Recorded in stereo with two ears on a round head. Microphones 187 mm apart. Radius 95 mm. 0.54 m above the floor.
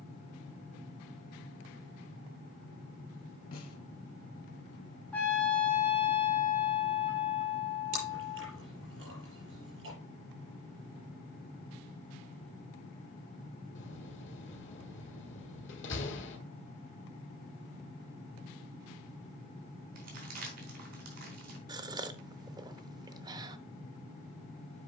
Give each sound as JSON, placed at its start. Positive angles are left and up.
{"t": 3.5, "sound": "a snare drum", "side_deg": 40, "distance_m": 1.5}
{"t": 5.1, "sound": "a trumpet", "side_deg": 5, "distance_m": 2.5}
{"t": 7.9, "sound": "chewing", "side_deg": -70, "distance_m": 4.5}
{"t": 13.8, "sound": "a door slam", "side_deg": 55, "distance_m": 1.4}
{"t": 19.9, "sound": "crumpling", "side_deg": -45, "distance_m": 3.0}
{"t": 21.7, "sound": "a gasp", "side_deg": -20, "distance_m": 0.5}